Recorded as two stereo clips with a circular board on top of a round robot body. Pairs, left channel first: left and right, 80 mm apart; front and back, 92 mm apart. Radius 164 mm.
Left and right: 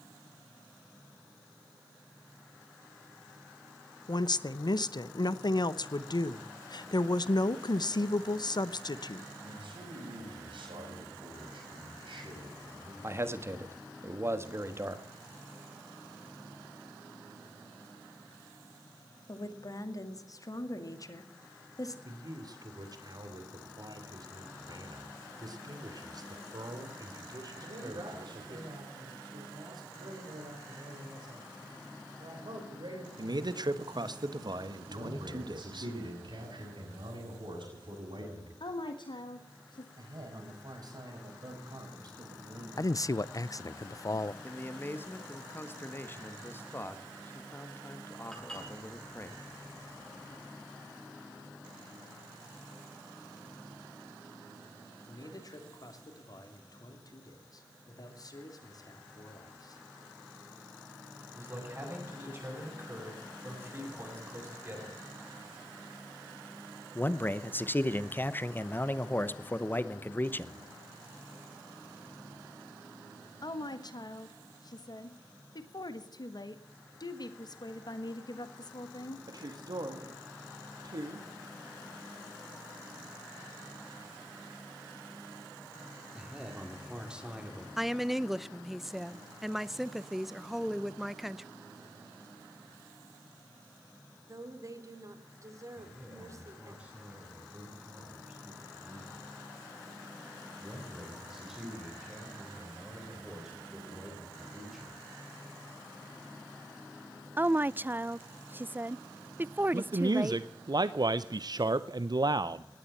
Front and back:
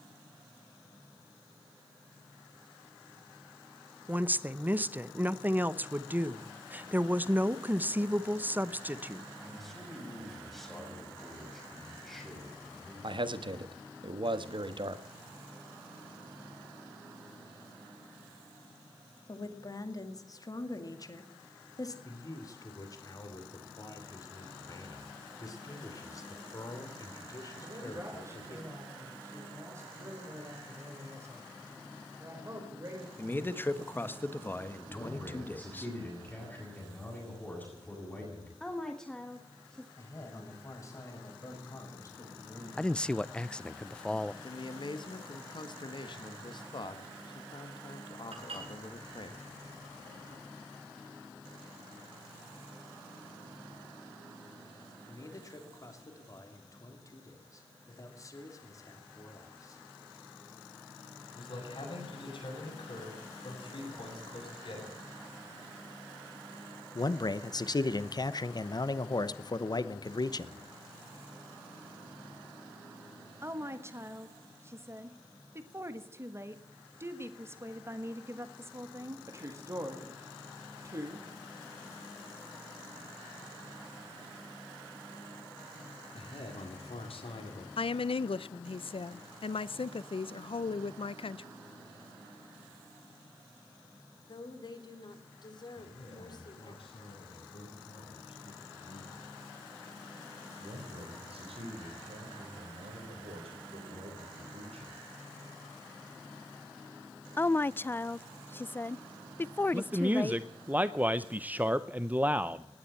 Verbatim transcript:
Once they missed it, nothing else would do. There was no conceivable substitute. I hesitated. It was very dark. But with Brandon's stronger nature, this... The use to which Albert applied his new plan distinguishes the thorough and judicious characters of his life. He made the trip across the divide in twenty-two days. Succeeded in capturing and mounting a horse before the white man. Oh, my child. Ahead on the far side of a burnt cottage. I didn't see what accident could befall. In the amazement and consternation of this thought, she found time to offer up a little prayer. He made the trip across the divide in twenty-two days without serious mishap or loss. It was like having to determine a curve from three points close together. One brave had succeeded in capturing and mounting a horse before the white men could reach him. Oh, my child, she said, before it is too late, do be persuaded by me to give up this whole thing. A true story. True. Ahead on the far side of it. I am an Englishman, he said, and my sympathies are wholly with my country. Though they do not deserve mercy. Oh, my child, she said, before it is too late. Let the music likewise be sharp and loud,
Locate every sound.
4.1 s a woman speaking: 110° left, 0.9 m
9.4 s a man speaking: 90° right, 8 m
13.0 s a man speaking: 150° right, 1.4 m
19.3 s a woman speaking: 50° left, 2 m
22.1 s a man speaking: 55° right, 3 m
27.6 s a man speaking: 120° right, 4.5 m
33.2 s a man speaking: 65° right, 1.6 m
34.9 s a man speaking: 75° right, 7.5 m
38.6 s a woman speaking: 80° left, 1.6 m
40.0 s a man speaking: 55° right, 7 m
42.8 s a man speaking: 75° left, 0.6 m
44.4 s a man speaking: 30° left, 1.8 m
48.3 s dishes clattering: 170° left, 10 m
55.1 s a man speaking: 50° left, 3.5 m
61.4 s a man speaking: 30° right, 9 m
67.0 s a man speaking: 30° left, 1.1 m
73.4 s a woman speaking: 120° left, 1.7 m
79.3 s a woman speaking: 125° right, 2 m
86.1 s a man speaking: 10° right, 3.5 m
87.8 s a woman speaking: 5° right, 0.6 m
94.3 s a woman speaking: 40° right, 3 m
95.7 s a man speaking: 15° right, 9.5 m
100.6 s a man speaking: 175° right, 4.5 m
107.4 s a woman speaking: 45° right, 0.5 m
109.7 s a man speaking: 110° right, 0.6 m